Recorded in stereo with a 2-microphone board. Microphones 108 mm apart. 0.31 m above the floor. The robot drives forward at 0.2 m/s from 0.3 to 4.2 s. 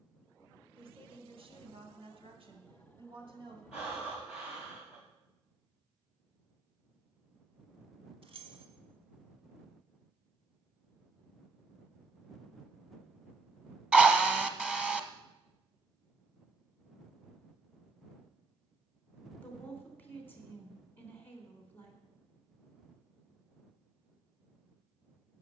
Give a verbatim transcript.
They say that you're shooting off in that direction and want to know if... The wolf appeared to him in a halo of light.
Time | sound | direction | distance
0.8 | a woman speaking | 60° right (ahead or behind) | 2 m
3.7 | breathing | 10° right (ahead or behind) | 7 m
8.2 | keys jangling | 60° right (ahead or behind) | 1.5 m
13.9 | a drill | 10° right (ahead or behind) | 1.0 m
19.4 | a woman speaking | 15° left (ahead or behind) | 3 m